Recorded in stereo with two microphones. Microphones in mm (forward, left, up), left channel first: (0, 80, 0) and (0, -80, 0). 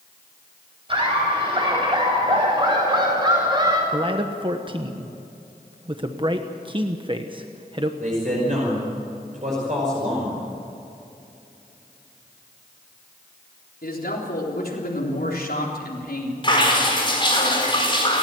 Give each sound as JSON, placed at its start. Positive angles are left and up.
{"t": 0.9, "sound": "laughter", "side_deg": -35, "distance_m": 9.5}
{"t": 3.9, "sound": "a man speaking", "side_deg": -30, "distance_m": 1.2}
{"t": 8.0, "sound": "a man speaking", "side_deg": -55, "distance_m": 6.0}
{"t": 13.8, "sound": "a man speaking", "side_deg": 75, "distance_m": 4.0}
{"t": 16.4, "sound": "dripping", "side_deg": 30, "distance_m": 4.5}